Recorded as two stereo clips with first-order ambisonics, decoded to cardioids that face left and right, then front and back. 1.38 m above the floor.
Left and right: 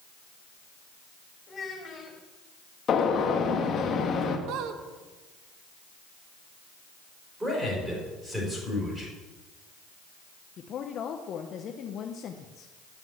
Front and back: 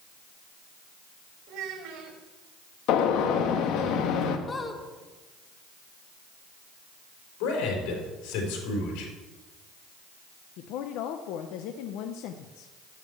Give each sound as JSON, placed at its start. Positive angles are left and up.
{"t": 1.5, "sound": "a child speaking", "azimuth_deg": 160, "distance_m": 2.0}
{"t": 2.9, "sound": "a gunshot", "azimuth_deg": 30, "distance_m": 1.3}
{"t": 4.5, "sound": "a squeak", "azimuth_deg": -75, "distance_m": 0.8}
{"t": 7.4, "sound": "a man speaking", "azimuth_deg": -10, "distance_m": 4.5}
{"t": 10.6, "sound": "a woman speaking", "azimuth_deg": 35, "distance_m": 0.8}